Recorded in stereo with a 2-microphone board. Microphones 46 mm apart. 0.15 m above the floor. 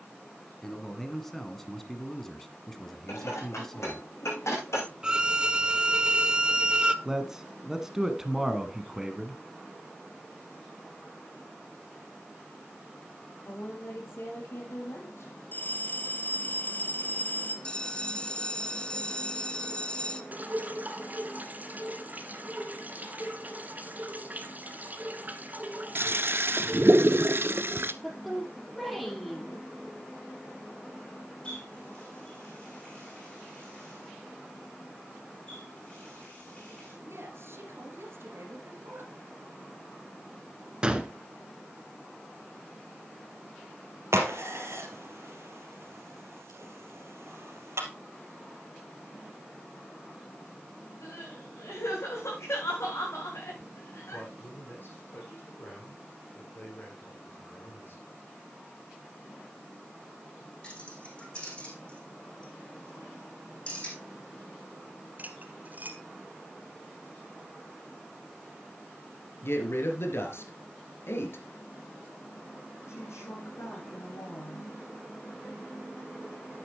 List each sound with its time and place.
0.6 s a man speaking: 5° left (ahead or behind), 1.2 m
3.1 s dishes clattering: 85° left, 7 m
5.0 s a violin: 20° right (ahead or behind), 0.7 m
7.0 s a man speaking: 10° right (ahead or behind), 1.1 m
13.4 s a woman speaking: 60° left (ahead or behind), 5.5 m
15.5 s a bell: 40° left (ahead or behind), 1.2 m
17.6 s a bell: 20° left (ahead or behind), 1.3 m
20.3 s dripping: 35° right (ahead or behind), 1.4 m
25.9 s a toilet flushing: 60° right (ahead or behind), 0.6 m
28.0 s a woman speaking: 5° left (ahead or behind), 5 m
31.4 s a running tap: 25° left (ahead or behind), 6.5 m
37.0 s a woman speaking: 60° right (ahead or behind), 3 m
40.8 s a gunshot: 20° right (ahead or behind), 1.0 m
44.1 s a crack: 75° right (ahead or behind), 2.5 m
51.0 s crying: 85° left, 5 m
54.1 s a man speaking: 50° left (ahead or behind), 6 m
60.6 s keys jangling: 25° left (ahead or behind), 5 m
65.2 s cutlery clinking: 40° right (ahead or behind), 1.1 m
69.4 s a man speaking: 60° left (ahead or behind), 2.5 m
72.9 s a woman speaking: 80° left, 6 m